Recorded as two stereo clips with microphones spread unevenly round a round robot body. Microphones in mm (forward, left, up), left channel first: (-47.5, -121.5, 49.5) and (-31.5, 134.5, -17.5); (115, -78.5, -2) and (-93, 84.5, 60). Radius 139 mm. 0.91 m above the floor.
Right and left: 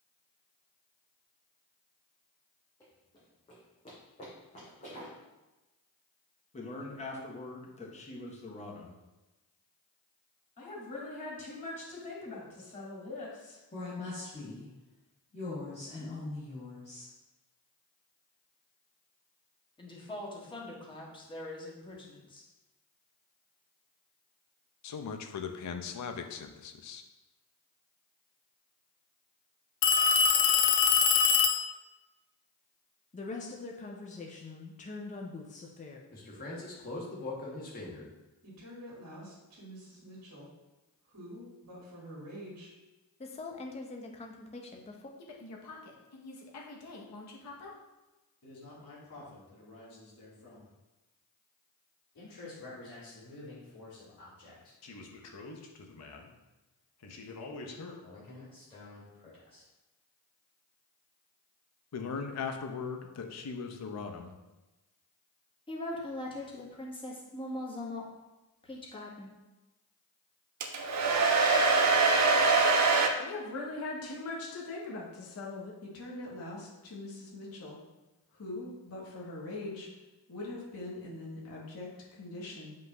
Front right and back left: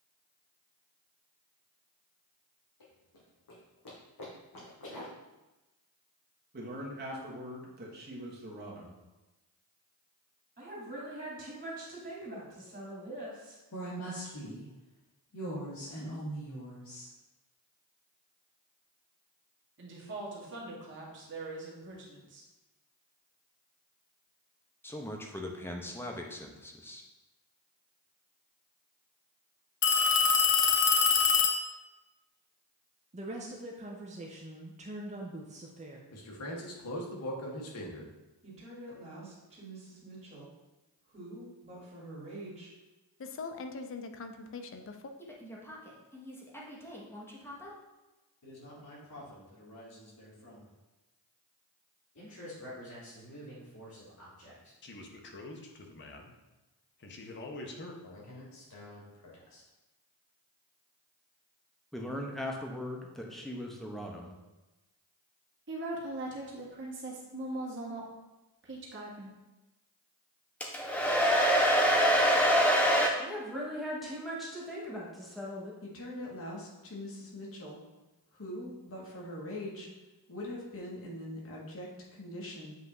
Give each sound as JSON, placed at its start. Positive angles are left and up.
{"t": 2.8, "sound": "running footsteps", "azimuth_deg": -20, "distance_m": 2.0}
{"t": 6.5, "sound": "a man speaking", "azimuth_deg": -165, "distance_m": 1.5}
{"t": 10.6, "sound": "a woman speaking", "azimuth_deg": -160, "distance_m": 3.0}
{"t": 13.7, "sound": "a woman speaking", "azimuth_deg": -25, "distance_m": 1.7}
{"t": 19.8, "sound": "a woman speaking", "azimuth_deg": -170, "distance_m": 1.7}
{"t": 24.8, "sound": "a man speaking", "azimuth_deg": -110, "distance_m": 0.7}
{"t": 29.8, "sound": "a phone ringing", "azimuth_deg": -80, "distance_m": 0.7}
{"t": 33.1, "sound": "a woman speaking", "azimuth_deg": -155, "distance_m": 0.8}
{"t": 36.1, "sound": "a man speaking", "azimuth_deg": -30, "distance_m": 1.5}
{"t": 38.4, "sound": "a woman speaking", "azimuth_deg": 75, "distance_m": 2.5}
{"t": 43.2, "sound": "a woman speaking", "azimuth_deg": -20, "distance_m": 0.6}
{"t": 45.2, "sound": "a woman speaking", "azimuth_deg": -105, "distance_m": 1.4}
{"t": 48.4, "sound": "a man speaking", "azimuth_deg": -55, "distance_m": 2.5}
{"t": 52.1, "sound": "a man speaking", "azimuth_deg": -65, "distance_m": 3.5}
{"t": 54.8, "sound": "a man speaking", "azimuth_deg": -60, "distance_m": 1.0}
{"t": 58.0, "sound": "a man speaking", "azimuth_deg": -20, "distance_m": 3.0}
{"t": 61.9, "sound": "a man speaking", "azimuth_deg": -120, "distance_m": 0.8}
{"t": 65.7, "sound": "a woman speaking", "azimuth_deg": -170, "distance_m": 1.8}
{"t": 70.6, "sound": "a hair dryer", "azimuth_deg": 55, "distance_m": 0.6}
{"t": 73.2, "sound": "a woman speaking", "azimuth_deg": -115, "distance_m": 1.2}
{"t": 75.8, "sound": "a woman speaking", "azimuth_deg": -50, "distance_m": 1.7}